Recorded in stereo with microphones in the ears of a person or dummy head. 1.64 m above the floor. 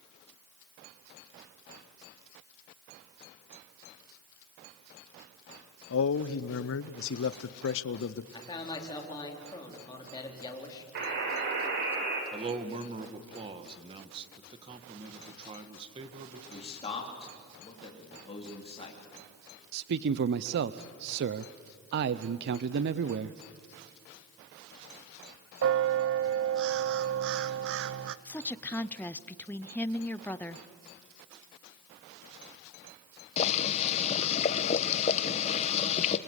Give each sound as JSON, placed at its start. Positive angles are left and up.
{"t": 5.9, "sound": "a man speaking", "side_deg": 70, "distance_m": 0.7}
{"t": 8.3, "sound": "a man speaking", "side_deg": 25, "distance_m": 4.0}
{"t": 10.9, "sound": "a buzzer", "side_deg": -65, "distance_m": 5.0}
{"t": 12.3, "sound": "a man speaking", "side_deg": -25, "distance_m": 1.7}
{"t": 16.5, "sound": "a man speaking", "side_deg": 25, "distance_m": 3.5}
{"t": 19.7, "sound": "a man speaking", "side_deg": -60, "distance_m": 0.6}
{"t": 25.6, "sound": "a bell", "side_deg": -75, "distance_m": 0.8}
{"t": 28.2, "sound": "a woman speaking", "side_deg": 15, "distance_m": 0.6}
{"t": 33.4, "sound": "boiling", "side_deg": 40, "distance_m": 1.1}